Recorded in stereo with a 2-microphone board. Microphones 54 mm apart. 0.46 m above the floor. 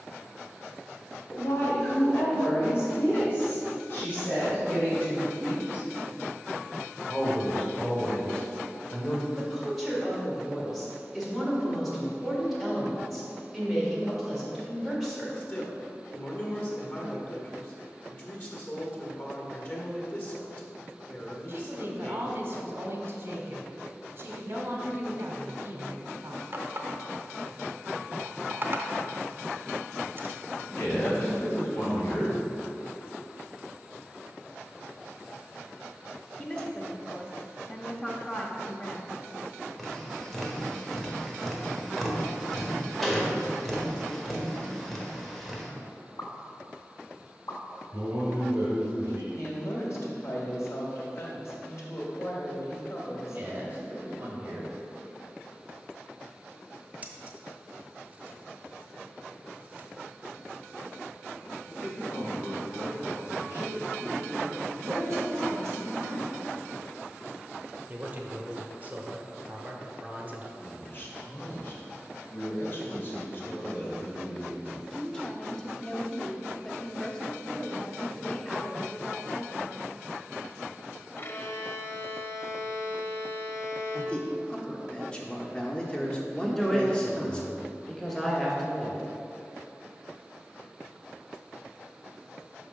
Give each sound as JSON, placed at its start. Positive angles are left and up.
{"t": 1.3, "sound": "a woman speaking", "side_deg": 55, "distance_m": 1.5}
{"t": 7.1, "sound": "a man speaking", "side_deg": 15, "distance_m": 1.5}
{"t": 9.4, "sound": "a woman speaking", "side_deg": 0, "distance_m": 1.8}
{"t": 15.4, "sound": "a man speaking", "side_deg": 40, "distance_m": 1.5}
{"t": 21.5, "sound": "a woman speaking", "side_deg": -45, "distance_m": 1.3}
{"t": 26.5, "sound": "a running tap", "side_deg": -40, "distance_m": 0.8}
{"t": 30.7, "sound": "a man speaking", "side_deg": 55, "distance_m": 2.0}
{"t": 36.4, "sound": "a woman speaking", "side_deg": 20, "distance_m": 0.9}
{"t": 39.8, "sound": "tapping", "side_deg": 0, "distance_m": 1.1}
{"t": 46.2, "sound": "a pop", "side_deg": 85, "distance_m": 1.1}
{"t": 47.9, "sound": "a man speaking", "side_deg": -55, "distance_m": 1.8}
{"t": 49.3, "sound": "a woman speaking", "side_deg": 55, "distance_m": 2.0}
{"t": 53.3, "sound": "a man speaking", "side_deg": -25, "distance_m": 2.0}
{"t": 57.0, "sound": "scissors", "side_deg": -30, "distance_m": 0.8}
{"t": 61.7, "sound": "a man speaking", "side_deg": 45, "distance_m": 2.5}
{"t": 64.8, "sound": "a woman speaking", "side_deg": -60, "distance_m": 1.8}
{"t": 67.9, "sound": "a man speaking", "side_deg": -25, "distance_m": 0.8}
{"t": 70.6, "sound": "a man speaking", "side_deg": 40, "distance_m": 1.7}
{"t": 74.9, "sound": "a woman speaking", "side_deg": 20, "distance_m": 0.8}
{"t": 81.2, "sound": "a violin", "side_deg": 50, "distance_m": 0.6}
{"t": 83.9, "sound": "a man speaking", "side_deg": 20, "distance_m": 0.9}
{"t": 86.4, "sound": "a man speaking", "side_deg": 10, "distance_m": 1.5}